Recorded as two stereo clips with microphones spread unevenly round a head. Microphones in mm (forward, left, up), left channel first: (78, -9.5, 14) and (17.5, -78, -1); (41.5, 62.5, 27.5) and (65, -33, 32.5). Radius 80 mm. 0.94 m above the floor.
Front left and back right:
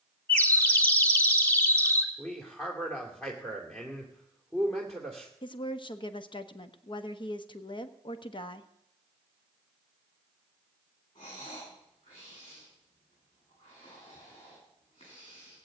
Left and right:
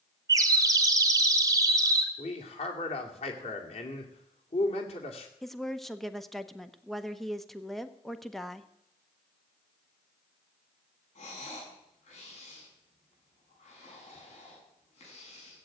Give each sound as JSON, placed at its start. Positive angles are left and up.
{"t": 0.3, "sound": "a bird", "azimuth_deg": -20, "distance_m": 2.5}
{"t": 2.2, "sound": "a man speaking", "azimuth_deg": 135, "distance_m": 2.5}
{"t": 5.4, "sound": "a woman speaking", "azimuth_deg": 15, "distance_m": 1.2}
{"t": 11.2, "sound": "breathing", "azimuth_deg": 110, "distance_m": 6.5}